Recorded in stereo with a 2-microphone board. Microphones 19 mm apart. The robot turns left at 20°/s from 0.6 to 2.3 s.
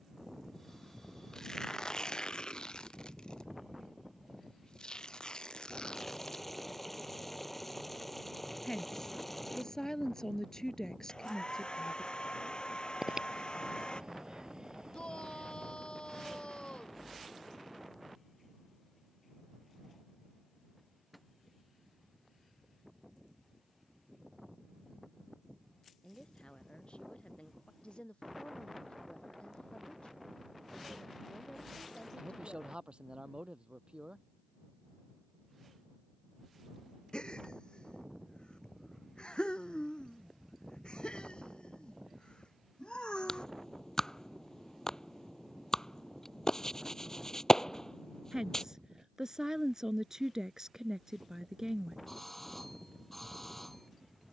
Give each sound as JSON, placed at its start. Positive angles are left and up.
{"t": 1.3, "sound": "tearing paper", "side_deg": 30}
{"t": 6.0, "sound": "boiling", "side_deg": 10}
{"t": 8.6, "sound": "a woman speaking", "side_deg": 30}
{"t": 11.1, "sound": "a hair dryer", "side_deg": 55}
{"t": 13.0, "sound": "breathing", "side_deg": -45}
{"t": 14.9, "sound": "a shout", "side_deg": 60}
{"t": 20.8, "sound": "a drawer", "side_deg": 0}
{"t": 26.0, "sound": "a woman speaking", "side_deg": 70}
{"t": 27.8, "sound": "a woman speaking", "side_deg": 75}
{"t": 32.2, "sound": "a man speaking", "side_deg": -70}
{"t": 37.1, "sound": "a gasp", "side_deg": 60}
{"t": 43.3, "sound": "a clap", "side_deg": 30}
{"t": 48.3, "sound": "a woman speaking", "side_deg": -30}
{"t": 52.1, "sound": "a doorbell", "side_deg": 10}